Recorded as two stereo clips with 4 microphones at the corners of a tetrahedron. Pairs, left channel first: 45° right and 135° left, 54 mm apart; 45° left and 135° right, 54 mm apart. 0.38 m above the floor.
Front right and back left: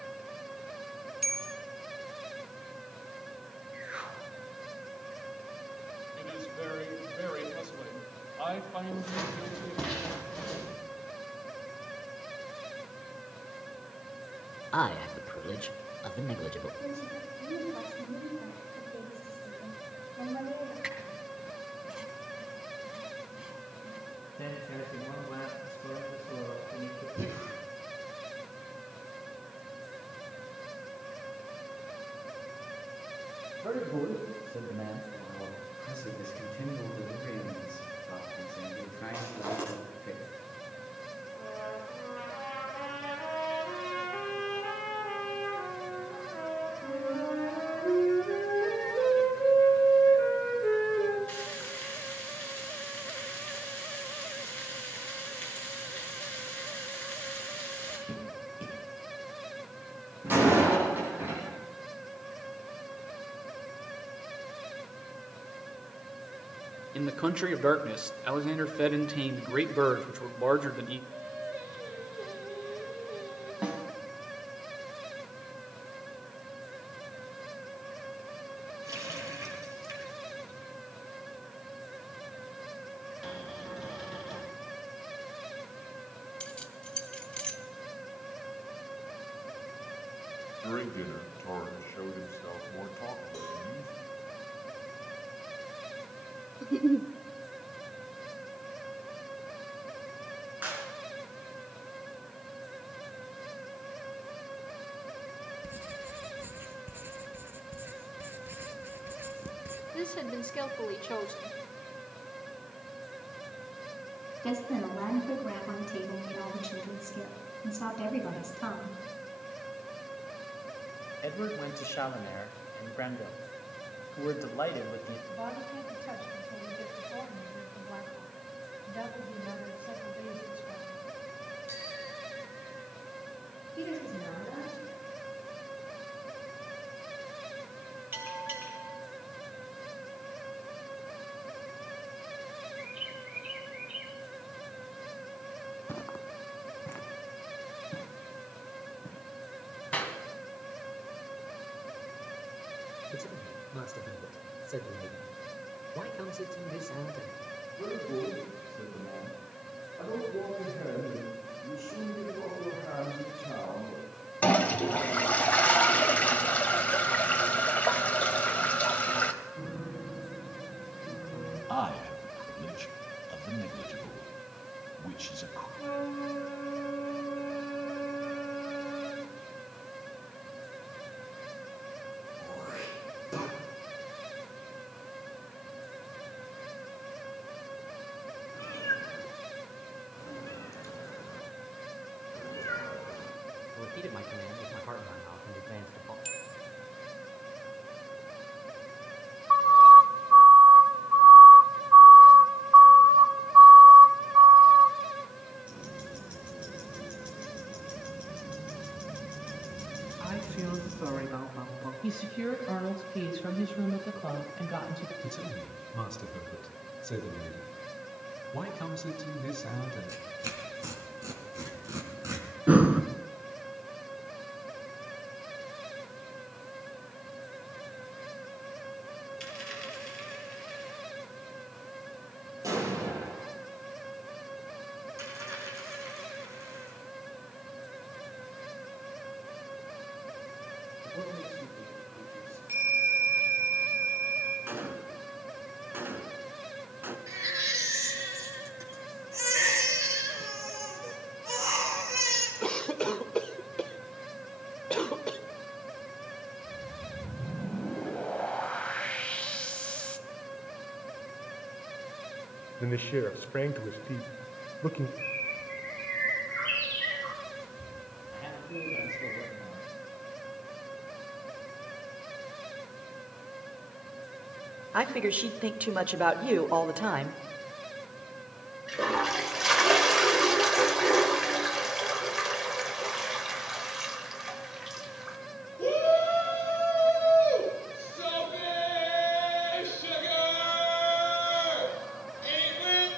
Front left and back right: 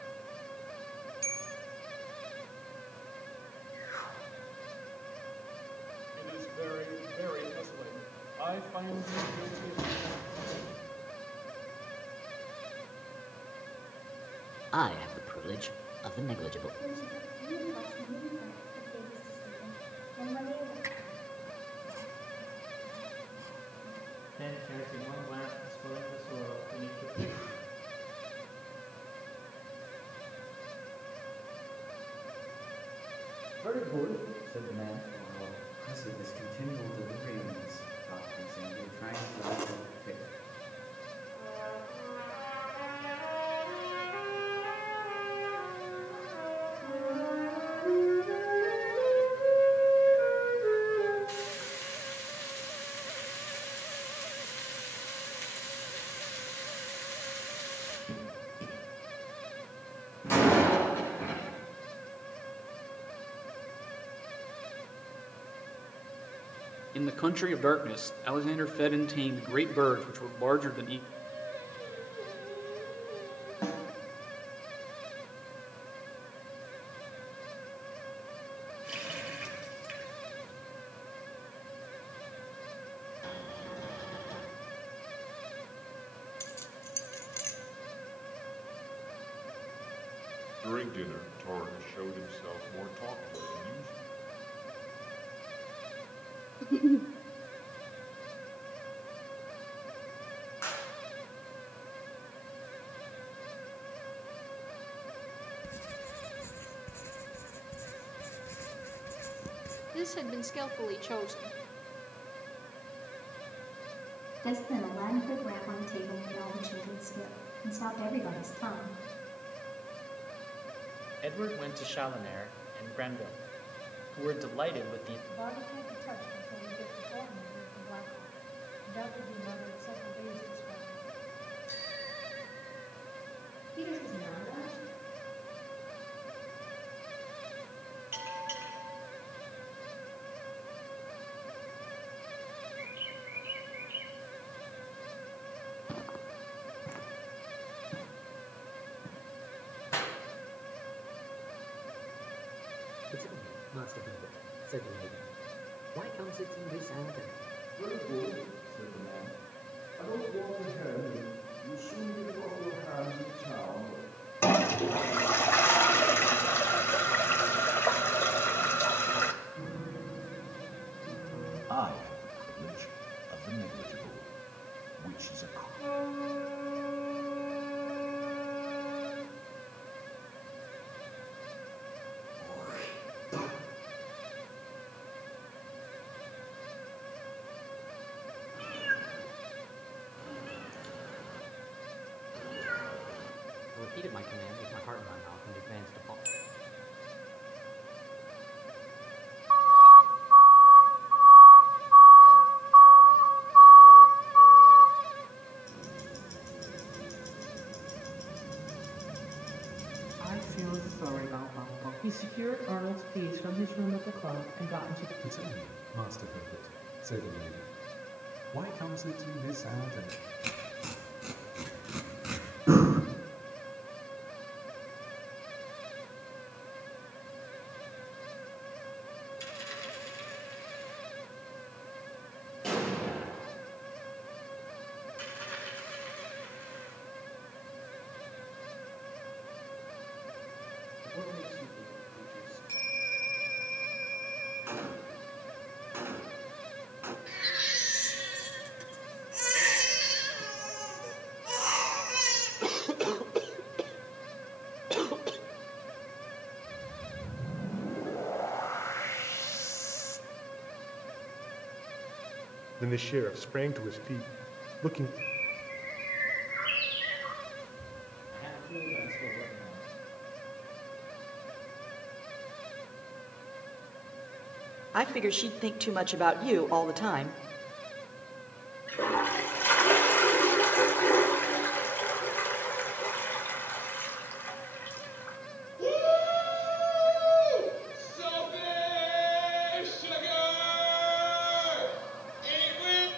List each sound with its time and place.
1.2 s a bell: 45° left, 1.1 m
3.7 s a whoosh: 65° left, 1.6 m
6.2 s a woman speaking: 150° right, 2 m
8.9 s scissors: 30° left, 7.5 m
14.7 s a man speaking: 10° right, 0.8 m
16.8 s a woman speaking: 100° left, 10 m
20.8 s a squeak: 150° right, 3.5 m
24.4 s a man speaking: 10° left, 4 m
27.2 s breathing: 95° left, 8.5 m
33.6 s a man speaking: 165° left, 2 m
35.1 s a man speaking: 25° left, 5 m
39.1 s crushing: 75° left, 8 m
41.3 s a trumpet: 35° left, 5 m
46.8 s a flute: 15° left, 4.5 m
51.3 s frying: 15° left, 6 m
58.1 s dripping: 75° left, 7.5 m
60.2 s a door slam: 85° left, 8.5 m
67.0 s a man speaking: 95° left, 0.8 m
71.1 s singing: 175° right, 4 m
73.6 s a snare drum: 65° left, 3 m
78.8 s a running tap: 150° left, 5 m
83.2 s a cupboard door: 50° left, 7 m
86.4 s keys jangling: 25° left, 1.2 m
90.6 s a man speaking: 35° right, 1.6 m
93.3 s a cowbell: 40° left, 8 m
96.6 s a giggle: 70° left, 0.6 m
100.6 s a clap: 80° left, 4.5 m
105.6 s writing: 85° left, 1.0 m
109.9 s a woman speaking: 35° right, 0.9 m
114.4 s a woman speaking: 35° left, 4 m
121.2 s a man speaking: 50° right, 1.5 m
125.3 s a woman speaking: 70° left, 2.5 m
131.7 s a bicycle bell: 85° left, 8 m
133.8 s a woman speaking: 30° left, 6.5 m
138.1 s a bell: 175° right, 3 m
142.8 s a bird: 160° right, 1.6 m
145.9 s footsteps: 10° right, 0.6 m; by 150.1 s 10° left, 3 m
149.9 s a clap: 20° left, 2 m
153.1 s a man speaking: 150° right, 1.2 m
157.8 s a man speaking: 40° left, 7.5 m
164.4 s a toilet flushing: 15° left, 1.3 m
169.6 s a piano: 65° left, 4 m
171.7 s a man speaking: 135° right, 1.7 m
175.8 s a flute: 10° left, 2.5 m
182.4 s throat clearing: 50° left, 9 m
188.5 s a cat meowing: 30° right, 2.5 m
193.8 s a man speaking: 105° left, 1.2 m
196.2 s a bell: 135° right, 1.0 m
199.5 s a siren: 150° right, 3 m; by 204.9 s 110° left, 2.5 m
205.6 s ticking: 65° left, 5 m
210.2 s a man speaking: 165° right, 3 m
212.0 s a woman speaking: 135° right, 1.5 m
215.2 s a man speaking: 125° right, 2 m
220.1 s tearing paper: 145° left, 2.5 m
222.7 s breathing: 160° right, 1.3 m
229.4 s a dropped coin: 30° left, 4.5 m
232.6 s an explosion: 125° left, 6.5 m
235.2 s a dropped coin: 100° left, 6 m
241.0 s a man speaking: 110° left, 7 m
242.7 s a bell: 75° left, 9 m
244.7 s a gunshot: 175° right, 1.0 m
247.3 s a baby crying: 155° left, 4 m
252.6 s a cough: 75° right, 0.8 m
256.6 s a whoosh: 25° left, 0.7 m
262.8 s a man speaking: 45° right, 0.9 m
265.2 s a bird: 10° left, 8 m
268.3 s a man speaking: 45° left, 7 m
274.9 s a man speaking: 170° left, 0.9 m
278.9 s a toilet flushing: 55° left, 1.3 m
285.8 s a shout: 15° left, 6.5 m